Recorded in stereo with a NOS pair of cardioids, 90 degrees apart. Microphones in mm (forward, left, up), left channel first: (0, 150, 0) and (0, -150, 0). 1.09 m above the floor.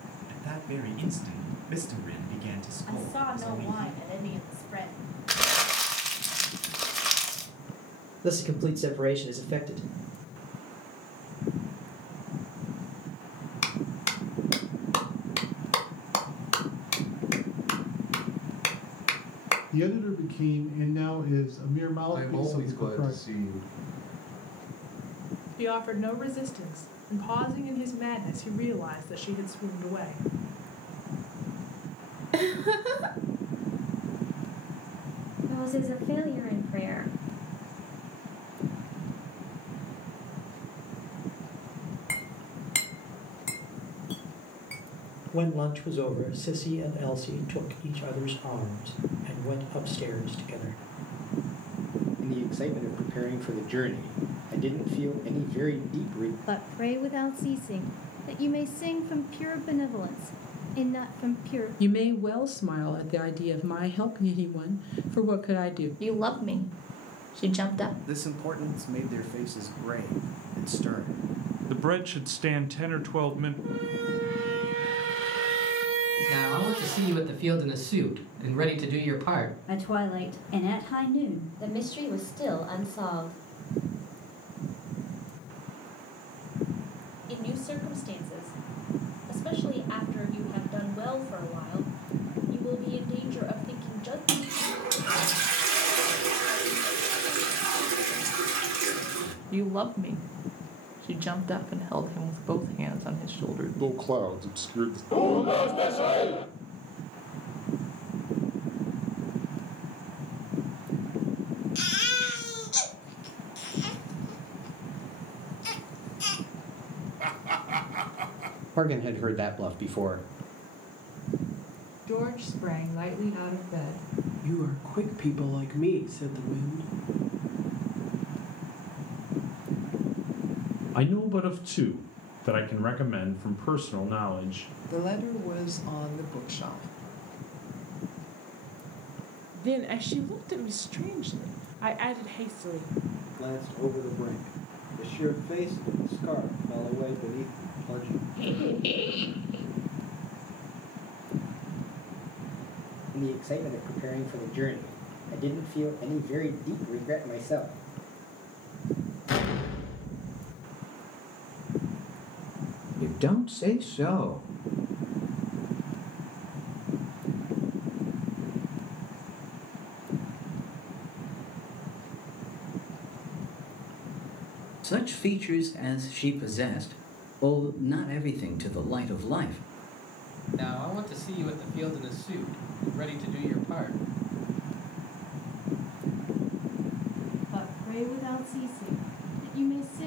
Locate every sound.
0.3 s a man speaking: 60° right, 1.1 m
2.9 s a woman speaking: 20° left, 1.3 m
5.3 s crumpling: straight ahead, 1.0 m
8.2 s a man speaking: 20° right, 0.8 m
13.6 s a clap: 25° left, 1.3 m
19.7 s a man speaking: 65° left, 0.6 m
22.1 s a man speaking: 15° left, 1.3 m
25.6 s a woman speaking: 50° left, 0.8 m
32.3 s a giggle: 20° right, 0.8 m
35.5 s a woman speaking: 25° left, 0.8 m
42.1 s a clink: 20° left, 1.4 m
45.3 s a man speaking: 25° left, 1.2 m
52.2 s a man speaking: straight ahead, 0.7 m
56.5 s a woman speaking: 30° left, 0.5 m
61.8 s a woman speaking: 55° left, 0.6 m
66.0 s a woman speaking: straight ahead, 0.9 m
68.1 s a man speaking: 60° right, 0.7 m
71.7 s a man speaking: 50° right, 0.5 m
73.6 s a squeak: 45° right, 0.8 m
76.3 s a man speaking: 65° right, 1.3 m
79.7 s a woman speaking: 55° left, 0.7 m
81.6 s a woman speaking: 15° left, 1.2 m
87.3 s a woman speaking: 15° left, 1.2 m
94.3 s a toilet flushing: 65° right, 1.0 m
99.5 s a woman speaking: 5° right, 0.7 m
103.8 s a man speaking: 15° right, 0.6 m
105.1 s a shout: 20° left, 0.6 m
111.8 s a baby crying: 35° left, 0.8 m
117.2 s laughter: 30° right, 0.7 m
118.8 s a man speaking: 20° right, 0.6 m
122.1 s a woman speaking: 55° left, 0.9 m
124.4 s a woman speaking: 30° left, 0.9 m
130.9 s a man speaking: 50° left, 0.5 m
134.9 s a woman speaking: 30° left, 0.7 m
139.6 s a woman speaking: 40° right, 0.6 m
143.3 s a man speaking: 25° left, 0.9 m
148.4 s a squeak: 60° left, 0.6 m
153.1 s a man speaking: 25° left, 0.8 m
159.3 s an explosion: 45° left, 0.6 m
163.0 s a man speaking: 20° left, 0.5 m
174.8 s a man speaking: 35° left, 0.9 m
180.6 s a man speaking: 15° left, 1.2 m
187.5 s a woman speaking: 20° left, 1.4 m